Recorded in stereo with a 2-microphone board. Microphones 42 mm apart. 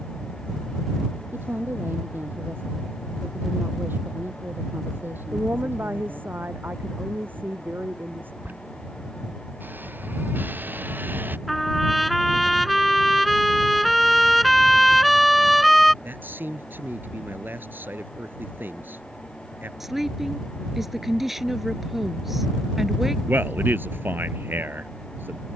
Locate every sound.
1.3 s a woman speaking: 55° right (ahead or behind)
5.3 s a woman speaking: 50° right (ahead or behind)
8.4 s a squeak: 50° right (ahead or behind)
11.5 s a trumpet: 5° left (ahead or behind)
16.0 s a man speaking: 60° right (ahead or behind)
19.8 s a woman speaking: 5° right (ahead or behind)
23.3 s a man speaking: 60° right (ahead or behind)